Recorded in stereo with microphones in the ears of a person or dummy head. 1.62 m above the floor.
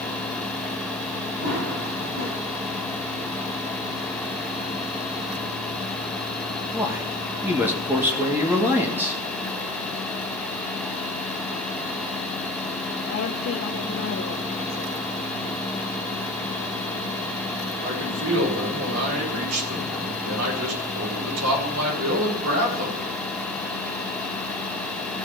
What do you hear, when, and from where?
1.4 s running footsteps: 55° right (ahead or behind), 3.5 m
6.7 s a man speaking: 10° right (ahead or behind), 1.9 m
13.1 s a woman speaking: 60° left (ahead or behind), 1.5 m
17.8 s a man speaking: 85° right, 4.5 m